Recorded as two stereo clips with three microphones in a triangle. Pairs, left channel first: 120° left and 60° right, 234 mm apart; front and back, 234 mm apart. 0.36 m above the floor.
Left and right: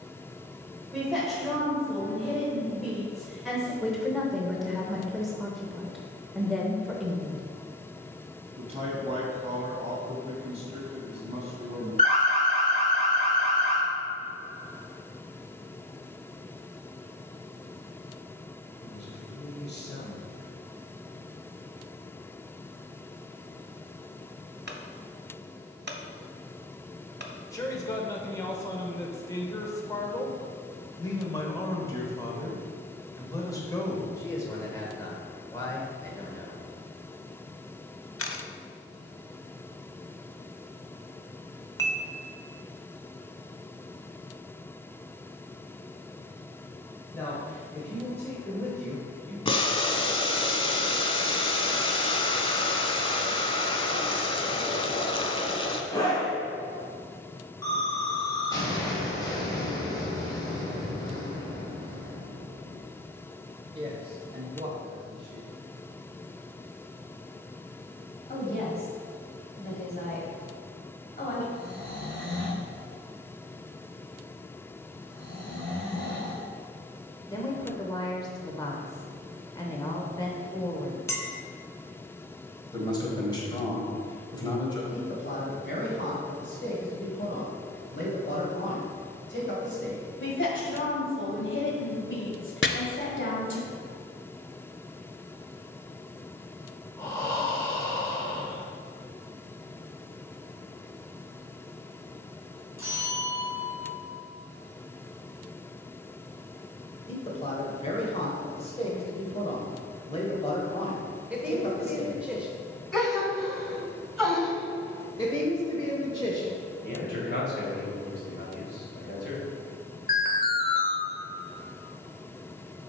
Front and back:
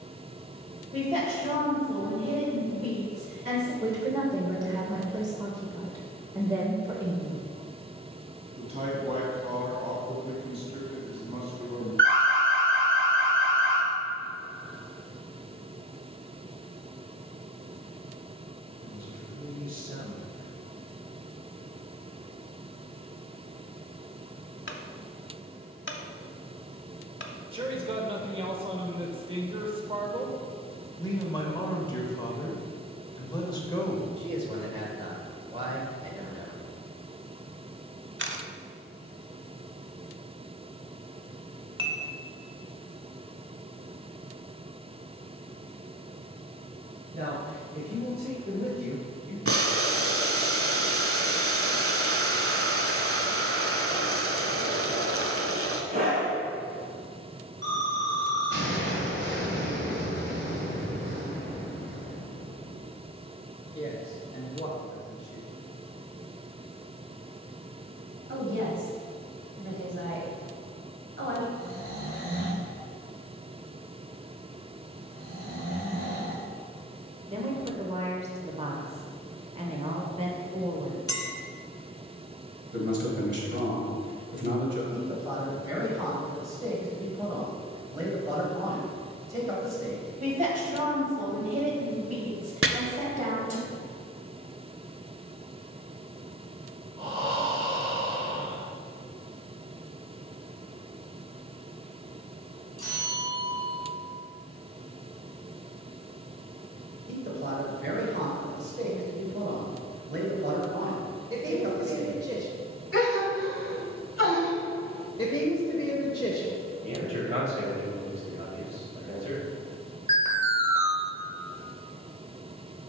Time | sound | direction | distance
0.9 | a woman speaking | 150° right | 1.7 m
3.8 | a woman speaking | 150° right | 0.8 m
8.6 | a man speaking | 120° right | 2 m
12.0 | an alarm | 170° left | 1.7 m
18.8 | a man speaking | 140° left | 1.2 m
24.7 | a clunk | 25° right | 0.7 m
27.5 | a man speaking | 170° left | 0.8 m
31.0 | a man speaking | 60° left | 1.1 m
34.2 | a man speaking | 175° left | 1.3 m
38.2 | a camera shutter | 145° left | 0.6 m
41.8 | dishes clattering | 170° left | 0.8 m
47.1 | a man speaking | 160° right | 1.4 m
49.5 | boiling | 170° right | 0.7 m
55.9 | a scream | 175° right | 1.2 m
57.6 | an explosion | 170° right | 1.8 m
63.7 | a man speaking | 25° right | 0.9 m
68.3 | a woman speaking | 160° left | 2.5 m
71.5 | snoring | 165° right | 2.5 m
77.3 | a woman speaking | 170° left | 0.9 m
81.1 | a clink | 55° left | 0.7 m
82.7 | a man speaking | 175° right | 1.7 m
84.9 | a man speaking | 110° left | 2 m
90.2 | a woman speaking | 130° left | 1.9 m
92.6 | chopping | 155° left | 0.8 m
97.0 | breathing | straight behind | 1.3 m
102.8 | a bell | 140° right | 2.5 m
107.1 | a man speaking | 175° left | 1.6 m
111.3 | a woman speaking | 135° right | 0.9 m
112.9 | a gasp | 35° left | 1.4 m
115.2 | a woman speaking | 60° left | 1.1 m
116.8 | a man speaking | 130° left | 2 m
120.1 | an alarm | 140° left | 1.2 m